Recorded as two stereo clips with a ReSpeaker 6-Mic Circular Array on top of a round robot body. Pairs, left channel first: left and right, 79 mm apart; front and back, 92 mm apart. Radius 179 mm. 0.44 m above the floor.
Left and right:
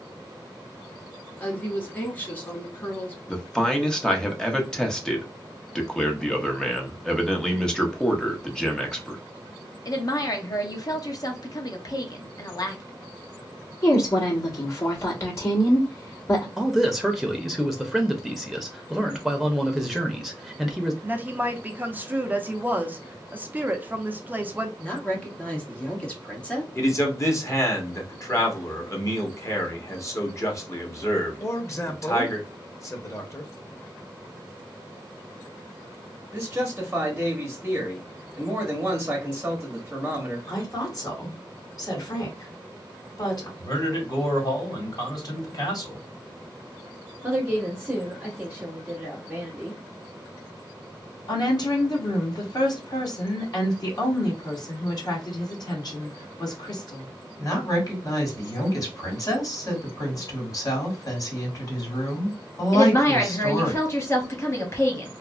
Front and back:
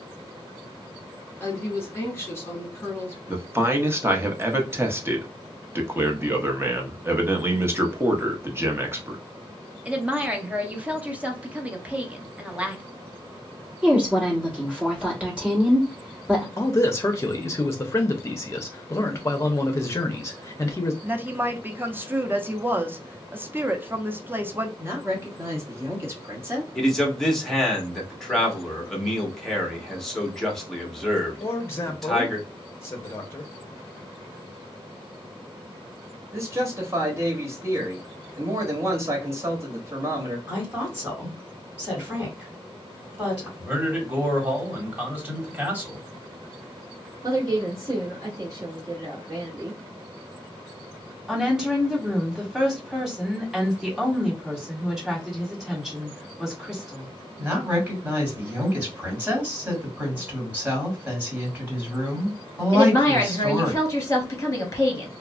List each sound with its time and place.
1.4 s a woman speaking: 40° left, 1.5 m
3.3 s a man speaking: 165° left, 0.9 m
9.8 s a woman speaking: 110° left, 0.9 m
13.8 s a woman speaking: 110° left, 1.5 m
16.6 s a man speaking: straight ahead, 0.7 m
21.0 s a woman speaking: 135° right, 0.7 m
24.8 s a woman speaking: 155° left, 1.4 m
26.8 s a man speaking: 85° left, 1.2 m
31.4 s a man speaking: 50° left, 0.9 m
36.3 s a man speaking: 150° right, 1.4 m
40.5 s a woman speaking: 105° left, 1.9 m
43.6 s a man speaking: 110° left, 1.7 m
47.2 s a woman speaking: 145° right, 1.3 m
51.3 s a woman speaking: 95° left, 1.6 m
57.4 s a woman speaking: 110° left, 1.9 m
62.7 s a woman speaking: 50° left, 1.7 m